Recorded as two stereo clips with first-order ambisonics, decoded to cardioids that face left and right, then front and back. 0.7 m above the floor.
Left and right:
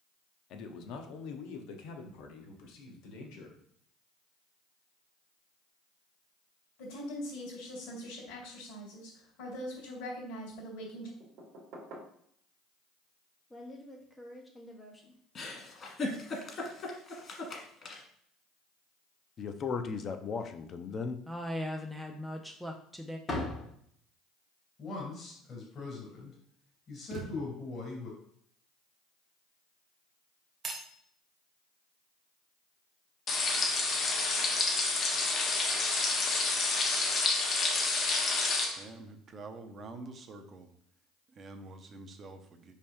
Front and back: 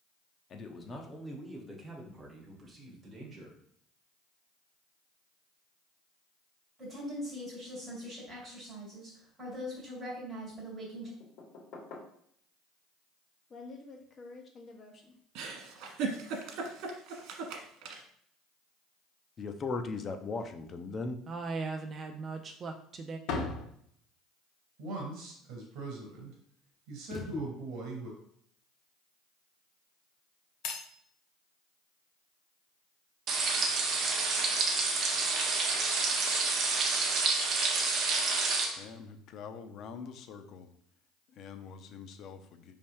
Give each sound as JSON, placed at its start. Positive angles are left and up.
{"t": 0.5, "sound": "a man speaking", "azimuth_deg": 55, "distance_m": 0.8}
{"t": 6.8, "sound": "a woman speaking", "azimuth_deg": 110, "distance_m": 3.0}
{"t": 11.2, "sound": "knocking", "azimuth_deg": -45, "distance_m": 2.0}
{"t": 13.5, "sound": "a woman speaking", "azimuth_deg": 15, "distance_m": 1.0}
{"t": 15.3, "sound": "a giggle", "azimuth_deg": 155, "distance_m": 1.2}
{"t": 19.4, "sound": "a man speaking", "azimuth_deg": 50, "distance_m": 0.5}
{"t": 21.3, "sound": "a woman speaking", "azimuth_deg": 180, "distance_m": 0.5}
{"t": 23.3, "sound": "a door slam", "azimuth_deg": 20, "distance_m": 1.4}
{"t": 24.8, "sound": "a man speaking", "azimuth_deg": 155, "distance_m": 3.0}
{"t": 27.1, "sound": "a thud", "azimuth_deg": -50, "distance_m": 2.0}
{"t": 30.6, "sound": "breaking glass", "azimuth_deg": -25, "distance_m": 1.2}
{"t": 33.3, "sound": "frying", "azimuth_deg": 145, "distance_m": 1.1}
{"t": 38.8, "sound": "a man speaking", "azimuth_deg": -35, "distance_m": 0.7}